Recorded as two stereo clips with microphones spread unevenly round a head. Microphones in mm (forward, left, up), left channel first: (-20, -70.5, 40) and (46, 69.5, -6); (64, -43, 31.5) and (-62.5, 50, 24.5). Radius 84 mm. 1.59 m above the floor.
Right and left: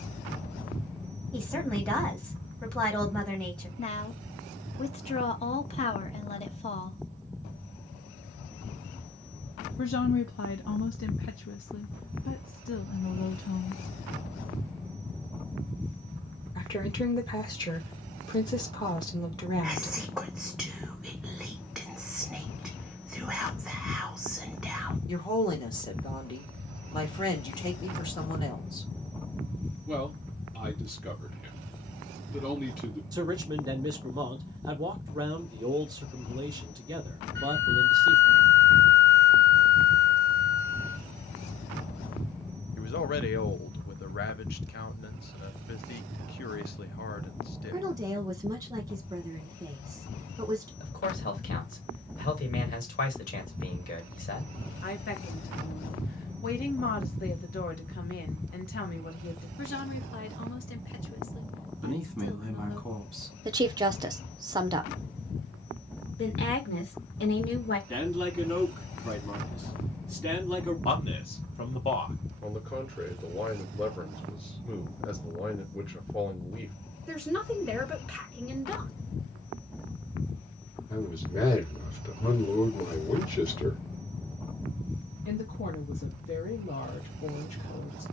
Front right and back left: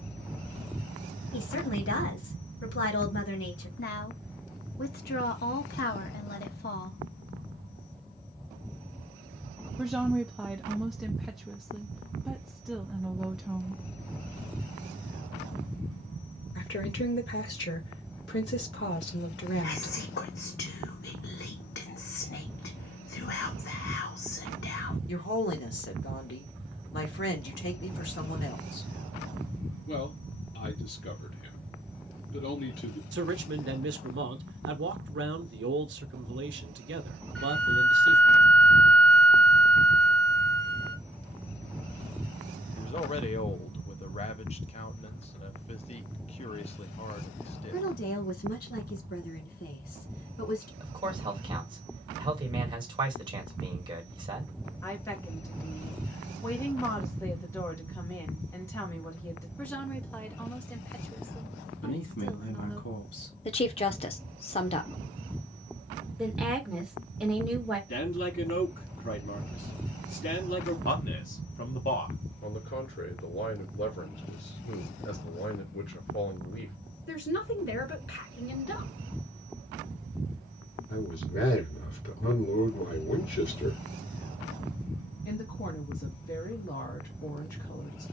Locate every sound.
1.3 s a woman speaking: 35° right, 2 m
3.8 s a woman speaking: 65° right, 0.9 m
9.8 s a woman speaking: 130° right, 0.5 m
16.6 s a woman speaking: 55° right, 1.7 m
19.6 s whispering: 20° right, 0.5 m
25.1 s a woman speaking: 55° right, 1.8 m
29.9 s a man speaking: 25° right, 3 m
33.1 s a man speaking: 140° left, 0.8 m
37.4 s a flute: 120° right, 1.4 m
42.8 s a man speaking: 90° right, 0.6 m
47.7 s a woman speaking: 10° right, 1.2 m
50.8 s a man speaking: 155° right, 1.5 m
54.8 s a woman speaking: 110° right, 1.1 m
59.6 s a woman speaking: 115° right, 1.2 m
61.8 s a man speaking: 25° right, 2.0 m
63.5 s a woman speaking: 10° right, 0.5 m
66.2 s a woman speaking: 130° right, 1.3 m
67.9 s a man speaking: 35° right, 2.5 m
70.8 s a man speaking: 70° right, 1.2 m
72.4 s a man speaking: 30° right, 3 m
77.1 s a woman speaking: 30° right, 2.5 m
80.9 s a man speaking: 55° right, 3 m
85.2 s a woman speaking: 75° right, 1.3 m